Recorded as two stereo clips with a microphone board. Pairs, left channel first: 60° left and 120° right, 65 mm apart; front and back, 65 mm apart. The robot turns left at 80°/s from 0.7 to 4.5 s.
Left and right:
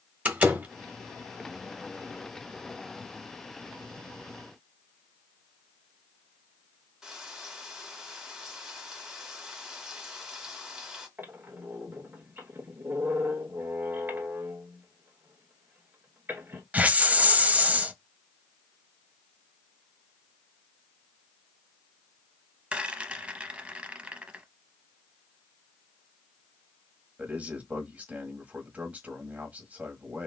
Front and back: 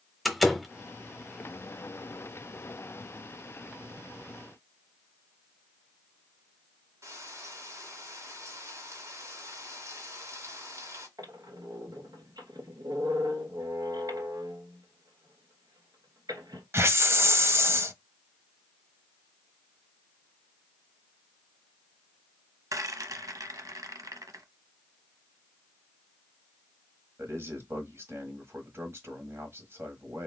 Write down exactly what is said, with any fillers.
That is his buggy standing before the drugstore on the opposite side of the way.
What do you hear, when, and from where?
0.2 s a door slam: 90° right, 0.8 m
7.0 s frying: 160° left, 1.5 m
11.2 s a squeak: 175° right, 1.5 m
16.7 s a hiss: 175° right, 0.6 m
22.7 s a rattle: 170° left, 0.8 m
27.2 s a man speaking: 175° right, 1.4 m